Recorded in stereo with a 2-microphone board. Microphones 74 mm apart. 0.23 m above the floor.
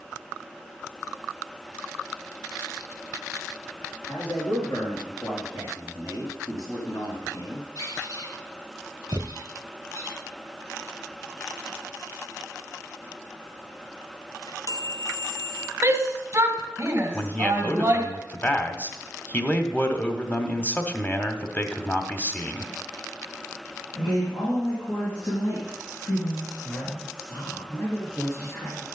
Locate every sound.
4.1 s a man speaking: 70° left (ahead or behind), 4 m; by 7.7 s 50° left (ahead or behind), 1.8 m
7.8 s a squeak: 50° left (ahead or behind), 2.5 m
9.1 s a thud: 60° right (ahead or behind), 2 m
14.4 s a chime: 60° left (ahead or behind), 0.9 m
15.8 s a shout: 35° right (ahead or behind), 1.9 m
17.1 s a man speaking: 25° left (ahead or behind), 1.1 m
23.9 s a woman speaking: 60° left (ahead or behind), 5 m
27.7 s a man speaking: 45° left (ahead or behind), 4 m